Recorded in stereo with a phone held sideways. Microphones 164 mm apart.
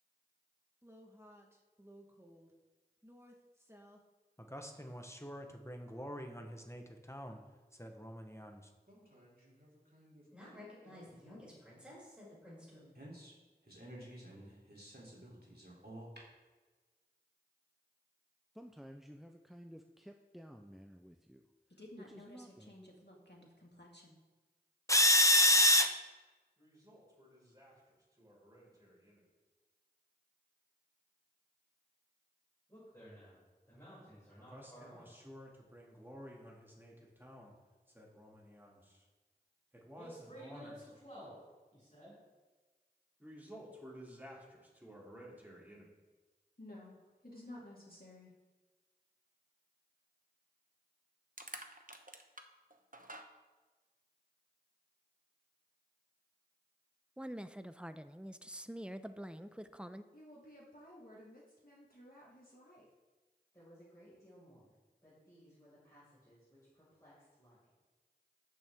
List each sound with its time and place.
0.8 s a woman speaking: 15° right (ahead or behind), 1.4 m
4.4 s a man speaking: 15° left (ahead or behind), 1.1 m
8.9 s a man speaking: 60° right (ahead or behind), 4 m
10.3 s a woman speaking: 5° right (ahead or behind), 6.5 m
12.9 s a man speaking: 65° right (ahead or behind), 3 m
16.2 s tapping: 75° right (ahead or behind), 2.5 m
18.6 s a man speaking: centre (ahead or behind), 0.6 m
21.7 s a woman speaking: 85° left, 2 m
24.9 s a drill: 15° left (ahead or behind), 0.7 m
26.6 s a man speaking: 20° right (ahead or behind), 5 m
32.7 s a man speaking: 20° left (ahead or behind), 6.5 m
34.4 s a man speaking: 10° right (ahead or behind), 2.5 m
40.0 s a man speaking: 45° left (ahead or behind), 6 m
43.2 s a man speaking: 10° right (ahead or behind), 3 m
46.6 s a woman speaking: 60° left (ahead or behind), 2.5 m
51.4 s crushing: 50° right (ahead or behind), 0.8 m
57.2 s a woman speaking: 5° right (ahead or behind), 0.5 m
60.1 s a woman speaking: 55° left (ahead or behind), 1.6 m
63.5 s a woman speaking: 20° left (ahead or behind), 5.5 m